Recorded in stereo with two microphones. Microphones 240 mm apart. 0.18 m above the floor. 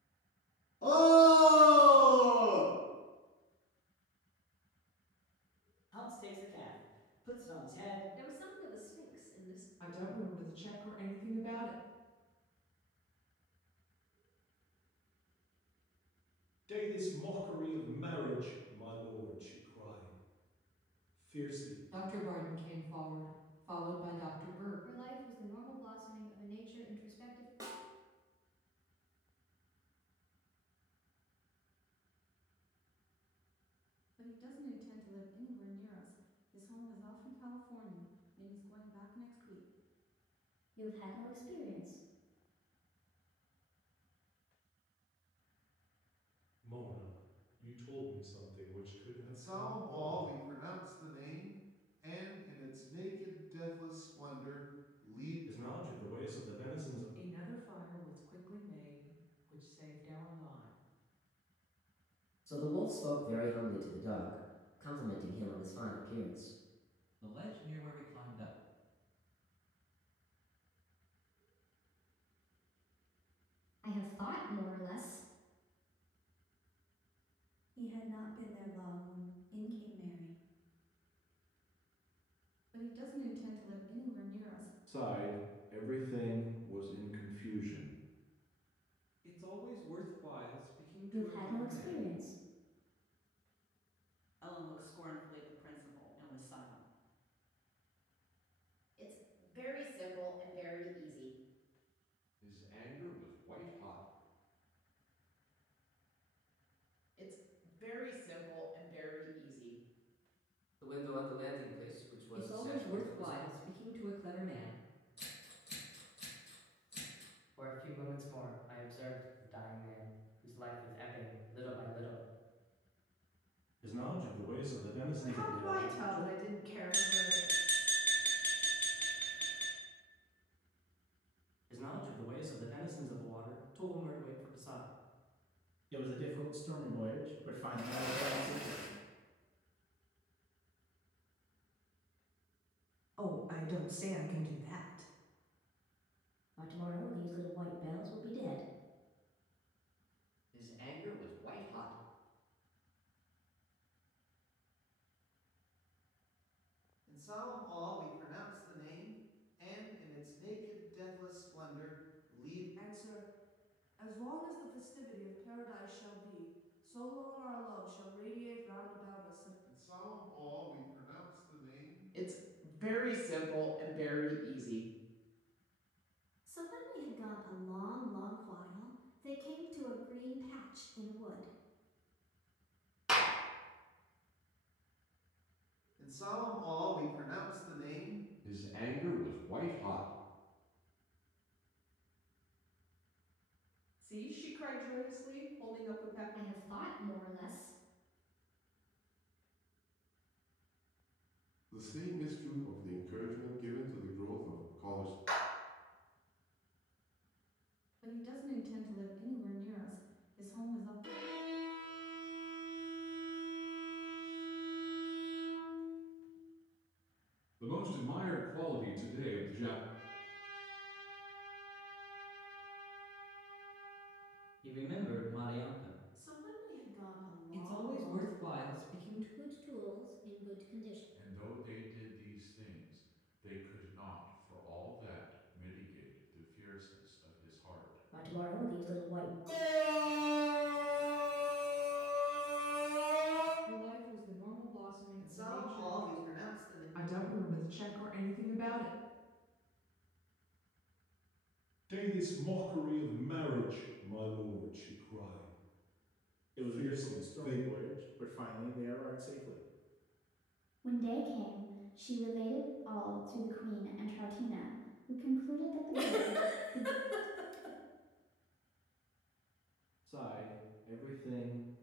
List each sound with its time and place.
0.8 s a shout: 45° left (ahead or behind), 1.5 m; by 2.7 s 65° left (ahead or behind), 2.5 m
5.9 s a man speaking: 20° left (ahead or behind), 1.5 m
8.2 s a woman speaking: 40° left (ahead or behind), 1.6 m
9.8 s a woman speaking: 25° left (ahead or behind), 1.5 m
16.7 s a man speaking: 30° left (ahead or behind), 1.3 m
21.9 s a woman speaking: 10° right (ahead or behind), 1.7 m
24.9 s a woman speaking: 5° left (ahead or behind), 1.1 m
27.6 s a snare drum: 15° right (ahead or behind), 0.7 m
34.2 s a woman speaking: 20° left (ahead or behind), 1.3 m
40.8 s a woman speaking: 35° left (ahead or behind), 1.9 m
46.6 s a man speaking: 25° left (ahead or behind), 2.0 m
49.2 s a man speaking: 15° right (ahead or behind), 1.1 m
55.5 s a man speaking: 30° left (ahead or behind), 1.9 m
57.1 s a woman speaking: 5° right (ahead or behind), 1.2 m
62.5 s a man speaking: 10° left (ahead or behind), 1.5 m
67.2 s a man speaking: 15° right (ahead or behind), 1.7 m
73.8 s a woman speaking: 10° left (ahead or behind), 1.5 m
77.8 s a woman speaking: 15° left (ahead or behind), 1.1 m
82.7 s a woman speaking: 30° right (ahead or behind), 1.1 m
84.9 s a man speaking: 30° left (ahead or behind), 1.1 m
89.2 s a man speaking: 15° left (ahead or behind), 1.1 m
91.1 s a woman speaking: 15° right (ahead or behind), 1.1 m
94.4 s a woman speaking: 10° left (ahead or behind), 1.0 m
99.0 s a woman speaking: 5° right (ahead or behind), 1.7 m
102.4 s a man speaking: 35° left (ahead or behind), 1.4 m
107.2 s a woman speaking: 35° left (ahead or behind), 1.3 m
110.8 s a man speaking: 20° left (ahead or behind), 1.2 m
112.3 s a man speaking: 20° right (ahead or behind), 1.6 m
115.2 s scissors: 50° left (ahead or behind), 1.8 m
117.6 s a man speaking: 5° left (ahead or behind), 1.1 m
123.8 s a man speaking: 20° left (ahead or behind), 1.7 m
125.2 s a woman speaking: centre (ahead or behind), 1.7 m
126.9 s tapping: 10° left (ahead or behind), 0.8 m
131.7 s a man speaking: 5° right (ahead or behind), 1.1 m
135.9 s a man speaking: 30° right (ahead or behind), 1.6 m
137.7 s a sliding door: 5° right (ahead or behind), 0.9 m
143.2 s a woman speaking: 5° right (ahead or behind), 1.4 m
146.6 s a woman speaking: 20° left (ahead or behind), 1.1 m
150.5 s a man speaking: 50° left (ahead or behind), 1.6 m
157.1 s a man speaking: 15° left (ahead or behind), 1.5 m
162.8 s a woman speaking: 5° left (ahead or behind), 1.4 m
169.6 s a man speaking: 25° left (ahead or behind), 1.3 m
172.1 s a woman speaking: centre (ahead or behind), 1.0 m
176.5 s a woman speaking: 10° left (ahead or behind), 1.0 m
183.1 s a gunshot: 5° right (ahead or behind), 0.6 m
186.0 s a man speaking: 15° left (ahead or behind), 1.0 m
188.4 s a man speaking: 20° left (ahead or behind), 1.3 m
194.0 s a woman speaking: 10° left (ahead or behind), 1.0 m
196.3 s a woman speaking: 30° left (ahead or behind), 1.5 m
201.7 s a man speaking: 30° left (ahead or behind), 1.2 m
205.3 s a clap: 65° left (ahead or behind), 1.9 m
208.0 s a woman speaking: 5° right (ahead or behind), 1.1 m
211.0 s a violin: 25° right (ahead or behind), 1.1 m
217.6 s a man speaking: 15° left (ahead or behind), 1.4 m
219.9 s a trumpet: 60° right (ahead or behind), 0.8 m
224.6 s a man speaking: 25° right (ahead or behind), 1.1 m
226.2 s a woman speaking: 15° right (ahead or behind), 1.2 m
227.5 s a man speaking: 20° right (ahead or behind), 1.6 m
229.4 s a woman speaking: 30° right (ahead or behind), 1.2 m
231.2 s a man speaking: 20° right (ahead or behind), 1.2 m
238.1 s a woman speaking: 35° left (ahead or behind), 1.3 m
239.5 s a shout: centre (ahead or behind), 1.7 m
243.7 s a woman speaking: 25° right (ahead or behind), 1.7 m
245.2 s a man speaking: 45° left (ahead or behind), 2.0 m
246.9 s a woman speaking: 5° right (ahead or behind), 1.3 m
251.9 s a man speaking: 25° right (ahead or behind), 1.3 m
256.6 s a man speaking: 15° left (ahead or behind), 1.6 m
260.8 s a woman speaking: 30° left (ahead or behind), 1.6 m
265.9 s a giggle: centre (ahead or behind), 0.7 m
270.1 s a man speaking: 25° left (ahead or behind), 1.3 m